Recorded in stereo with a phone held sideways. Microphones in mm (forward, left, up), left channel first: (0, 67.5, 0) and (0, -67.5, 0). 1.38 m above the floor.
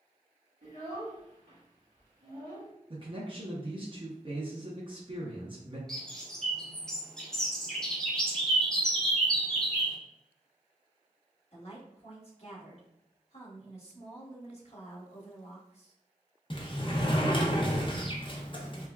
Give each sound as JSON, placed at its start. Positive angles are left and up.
{"t": 0.6, "sound": "a child speaking", "side_deg": -80, "distance_m": 1.5}
{"t": 2.9, "sound": "a man speaking", "side_deg": -40, "distance_m": 0.9}
{"t": 5.9, "sound": "a bird", "side_deg": 5, "distance_m": 0.9}
{"t": 11.5, "sound": "a woman speaking", "side_deg": 50, "distance_m": 1.4}
{"t": 16.5, "sound": "a sliding door", "side_deg": 40, "distance_m": 0.6}